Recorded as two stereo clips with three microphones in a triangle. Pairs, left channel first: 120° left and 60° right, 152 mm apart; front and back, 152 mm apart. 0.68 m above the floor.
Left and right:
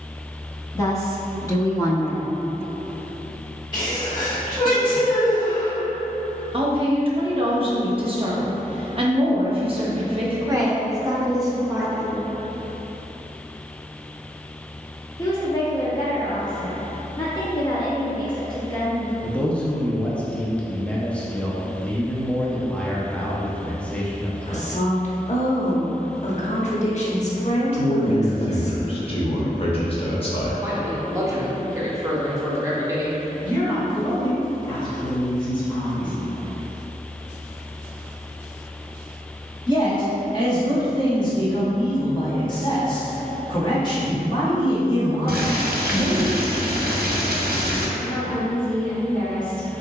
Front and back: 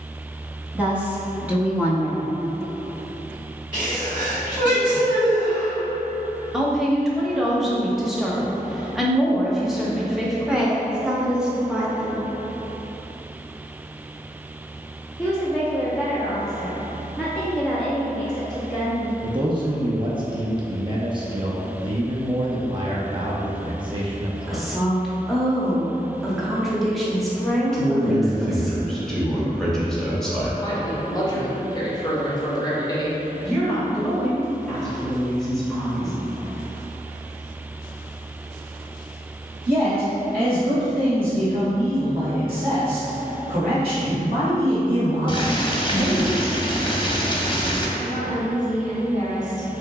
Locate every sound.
0.8 s a woman speaking: 115° left, 0.7 m
3.7 s a sneeze: 175° left, 1.1 m
6.5 s a woman speaking: 90° right, 0.8 m
10.5 s a woman speaking: 100° right, 0.8 m
15.2 s a woman speaking: 80° left, 0.6 m
19.2 s a man speaking: 165° right, 0.5 m
24.5 s a woman speaking: 90° left, 0.9 m
27.7 s a man speaking: 85° left, 0.9 m
30.6 s a man speaking: 15° right, 0.8 m
33.4 s a woman speaking: 85° left, 1.2 m
39.7 s a man speaking: 175° left, 2.0 m
45.3 s boiling: 60° right, 0.6 m
48.0 s a woman speaking: 145° left, 1.4 m